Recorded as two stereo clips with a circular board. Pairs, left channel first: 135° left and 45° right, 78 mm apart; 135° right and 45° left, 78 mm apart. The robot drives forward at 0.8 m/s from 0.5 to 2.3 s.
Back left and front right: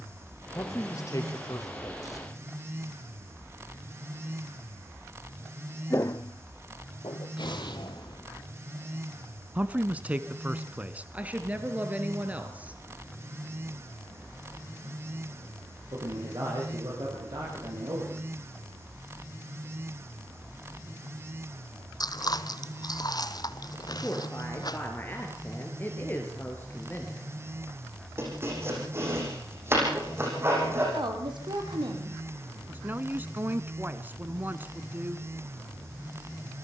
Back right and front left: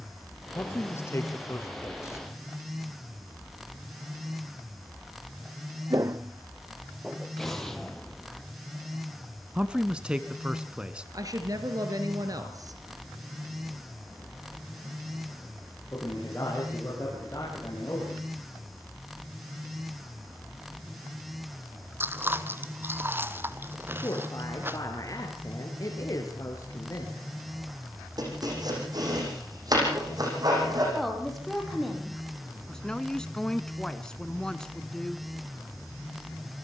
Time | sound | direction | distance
0.6 | a man speaking | 175° left | 3 m
5.9 | footsteps | 85° left | 0.7 m
7.4 | an explosion | 140° left | 2 m
9.6 | a man speaking | 10° right | 1.1 m
11.1 | a woman speaking | 25° left | 2.5 m
15.9 | a man speaking | 80° right | 7.5 m
22.0 | chewing | 105° left | 1.0 m
24.0 | a woman speaking | 165° right | 3 m
28.2 | chopping | 15° left | 8 m
30.9 | a woman speaking | 45° right | 6 m
32.7 | a woman speaking | 65° right | 1.1 m